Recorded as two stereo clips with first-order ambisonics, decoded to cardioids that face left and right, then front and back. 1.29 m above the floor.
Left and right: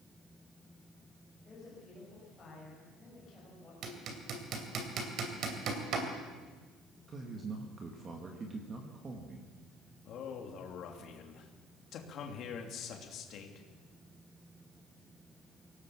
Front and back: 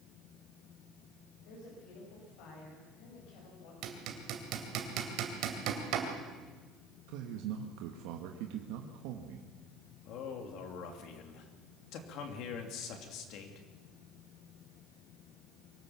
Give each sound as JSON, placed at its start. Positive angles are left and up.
{"t": 1.4, "sound": "a woman speaking", "azimuth_deg": 5, "distance_m": 7.0}
{"t": 3.8, "sound": "hammering", "azimuth_deg": -145, "distance_m": 3.0}
{"t": 7.1, "sound": "a man speaking", "azimuth_deg": -160, "distance_m": 1.7}
{"t": 10.1, "sound": "a man speaking", "azimuth_deg": 40, "distance_m": 3.0}